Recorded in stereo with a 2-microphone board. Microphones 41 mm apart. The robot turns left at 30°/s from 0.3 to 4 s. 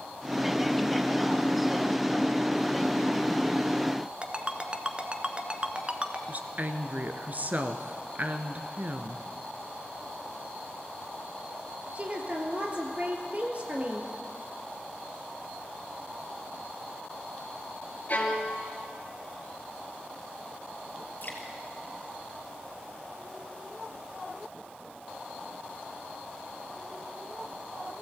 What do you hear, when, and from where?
4.2 s a ringtone: 30° right (ahead or behind), 1.1 m
6.3 s a woman speaking: 45° right (ahead or behind), 1.5 m
11.9 s a woman speaking: 35° right (ahead or behind), 3 m
18.1 s a violin: 40° left (ahead or behind), 2.5 m
21.2 s dripping: 45° left (ahead or behind), 3 m